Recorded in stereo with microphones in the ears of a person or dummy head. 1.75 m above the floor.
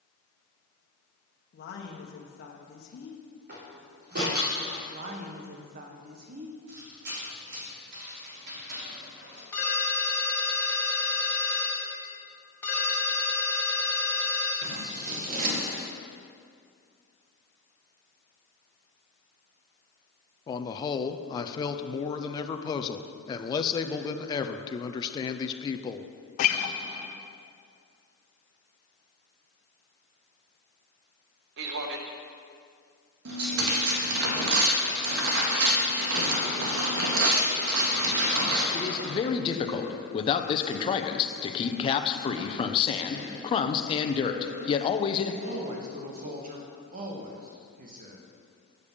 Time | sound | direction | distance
1.5 | a woman speaking | 50° left (ahead or behind) | 1.5 m
3.5 | a door slam | 50° right (ahead or behind) | 3.5 m
4.9 | a woman speaking | 45° right (ahead or behind) | 1.2 m
6.7 | a squeak | 50° right (ahead or behind) | 2.5 m
9.5 | a ringtone | 10° left (ahead or behind) | 4 m
14.6 | scissors | 50° right (ahead or behind) | 2 m
20.5 | a man speaking | 20° left (ahead or behind) | 0.7 m
26.4 | a guitar | 45° left (ahead or behind) | 0.7 m
31.6 | a man speaking | 60° right (ahead or behind) | 1.2 m
33.2 | tearing paper | 70° right (ahead or behind) | 2.0 m
38.7 | a man speaking | 30° left (ahead or behind) | 0.9 m
45.4 | a man speaking | 40° right (ahead or behind) | 1.4 m